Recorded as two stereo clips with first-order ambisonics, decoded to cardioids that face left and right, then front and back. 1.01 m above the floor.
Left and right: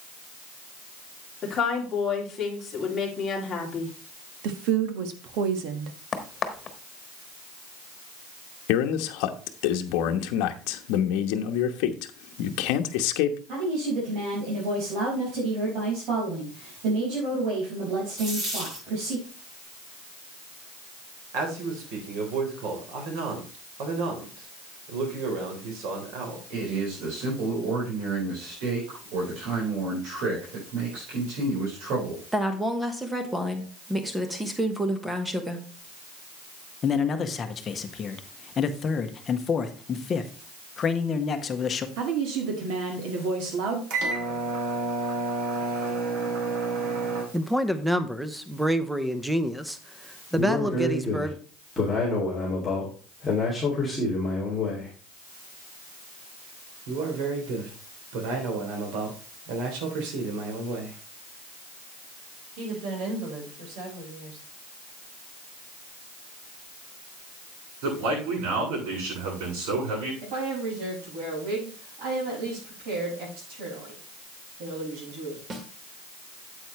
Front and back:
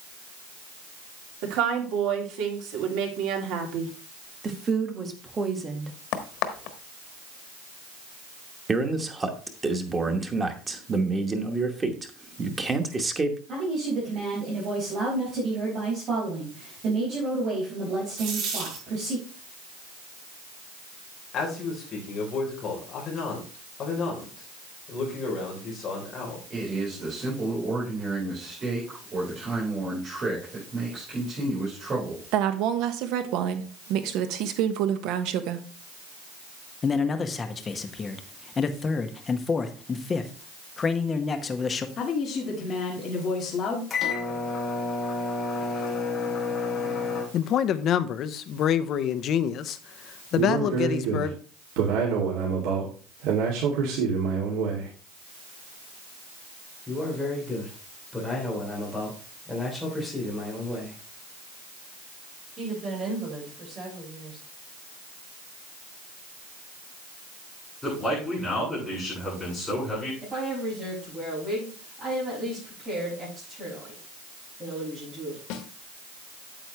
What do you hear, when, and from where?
1.4 s a woman speaking: 160° left, 2.5 m
4.4 s a woman speaking: 110° right, 1.5 m
6.1 s a crack: 25° left, 1.2 m
8.7 s a man speaking: 105° left, 1.0 m
13.5 s a woman speaking: 130° right, 5 m
18.2 s a dropped coin: 155° right, 6 m
21.3 s a man speaking: 60° right, 3.5 m
26.5 s a man speaking: 115° right, 4.5 m
32.3 s a woman speaking: 175° right, 1.2 m
36.8 s a man speaking: 50° left, 0.8 m
42.0 s a woman speaking: 65° right, 1.7 m
43.9 s a microwave: 65° right, 2.5 m
47.3 s a man speaking: 5° right, 0.7 m
50.4 s a man speaking: 175° left, 2.5 m
56.9 s a man speaking: 90° right, 3 m
62.6 s a woman speaking: 115° right, 4.5 m
67.8 s a man speaking: 85° right, 7.5 m
70.2 s a woman speaking: 110° right, 6.5 m
75.5 s a snare drum: 30° right, 1.7 m